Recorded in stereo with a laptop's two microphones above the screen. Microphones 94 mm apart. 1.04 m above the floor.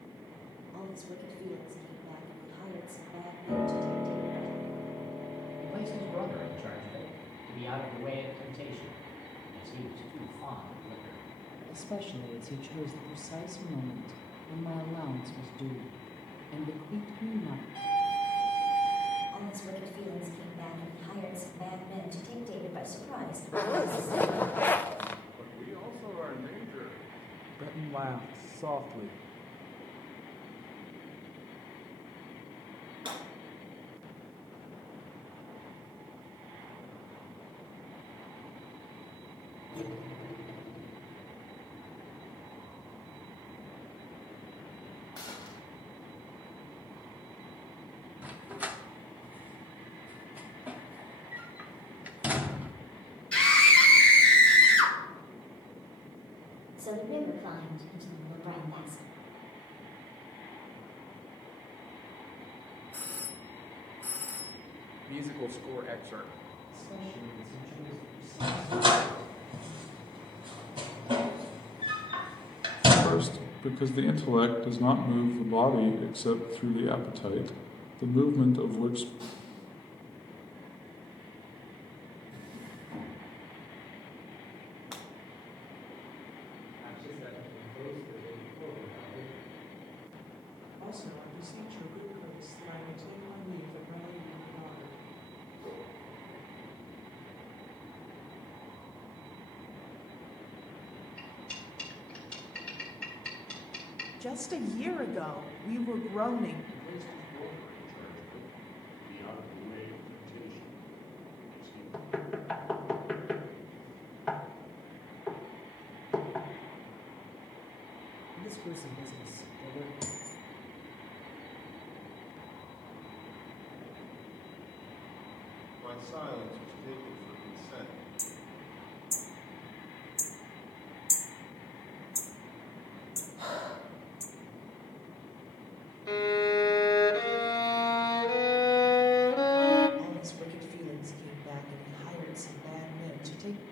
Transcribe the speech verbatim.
All his wicked feelings he came back and he hired some bad men to tempt him yet. He placed his brother in charge of it, to be out of the way of temptation, as he was too fond of liquor. Especially as he chose the precise moment when my allowance was due, and bequeathed me nothing. All his wicked feelings came back and he hired some bad men to take David by surprise. But we also are in danger. Breton laughed softly. So the river climbed into the little brown basket. Musical score excerpt. First, because the intellect does not move the body except through the appetite, the movement of which Just a year ago, we were groaning. This person business, brother. My silence was taken for consent.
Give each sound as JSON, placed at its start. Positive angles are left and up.
{"t": 0.7, "sound": "a woman speaking", "side_deg": -70, "distance_m": 1.7}
{"t": 3.5, "sound": "a piano", "side_deg": -40, "distance_m": 4.5}
{"t": 5.6, "sound": "a man speaking", "side_deg": -10, "distance_m": 1.4}
{"t": 11.7, "sound": "a woman speaking", "side_deg": 30, "distance_m": 1.1}
{"t": 17.8, "sound": "a violin", "side_deg": -55, "distance_m": 4.0}
{"t": 19.3, "sound": "a woman speaking", "side_deg": 20, "distance_m": 2.0}
{"t": 23.5, "sound": "a zipper", "side_deg": 20, "distance_m": 0.6}
{"t": 25.4, "sound": "a man speaking", "side_deg": -15, "distance_m": 1.0}
{"t": 27.6, "sound": "a man speaking", "side_deg": -35, "distance_m": 0.7}
{"t": 33.0, "sound": "breaking glass", "side_deg": -55, "distance_m": 3.5}
{"t": 39.7, "sound": "cutlery clinking", "side_deg": 55, "distance_m": 1.1}
{"t": 45.1, "sound": "a gunshot", "side_deg": 50, "distance_m": 1.2}
{"t": 48.2, "sound": "a dog barking", "side_deg": -15, "distance_m": 0.6}
{"t": 53.3, "sound": "a scream", "side_deg": 15, "distance_m": 2.5}
{"t": 56.8, "sound": "a woman speaking", "side_deg": -70, "distance_m": 3.5}
{"t": 62.9, "sound": "a doorbell", "side_deg": 20, "distance_m": 0.8}
{"t": 65.1, "sound": "a woman speaking", "side_deg": -25, "distance_m": 0.7}
{"t": 66.7, "sound": "a woman speaking", "side_deg": -30, "distance_m": 1.9}
{"t": 68.4, "sound": "a dog barking", "side_deg": -70, "distance_m": 1.8}
{"t": 73.0, "sound": "a man speaking", "side_deg": 70, "distance_m": 0.8}
{"t": 79.2, "sound": "a snare drum", "side_deg": -65, "distance_m": 3.0}
{"t": 82.3, "sound": "a drawer", "side_deg": -70, "distance_m": 4.5}
{"t": 84.9, "sound": "breaking glass", "side_deg": 0, "distance_m": 1.4}
{"t": 86.8, "sound": "a man speaking", "side_deg": -40, "distance_m": 4.5}
{"t": 90.8, "sound": "a woman speaking", "side_deg": -70, "distance_m": 3.0}
{"t": 95.6, "sound": "a whoosh", "side_deg": -70, "distance_m": 5.0}
{"t": 101.2, "sound": "cutlery clinking", "side_deg": 15, "distance_m": 2.0}
{"t": 104.2, "sound": "a woman speaking", "side_deg": 5, "distance_m": 0.7}
{"t": 106.7, "sound": "a man speaking", "side_deg": 45, "distance_m": 1.8}
{"t": 111.9, "sound": "knocking", "side_deg": 5, "distance_m": 1.1}
{"t": 118.4, "sound": "a man speaking", "side_deg": 20, "distance_m": 0.8}
{"t": 120.0, "sound": "a dropped coin", "side_deg": 5, "distance_m": 0.6}
{"t": 125.8, "sound": "a man speaking", "side_deg": -15, "distance_m": 2.5}
{"t": 128.2, "sound": "hammering", "side_deg": 35, "distance_m": 0.9}
{"t": 133.4, "sound": "breathing", "side_deg": -55, "distance_m": 4.5}
{"t": 136.1, "sound": "a violin", "side_deg": 40, "distance_m": 0.5}
{"t": 140.0, "sound": "a woman speaking", "side_deg": -40, "distance_m": 1.2}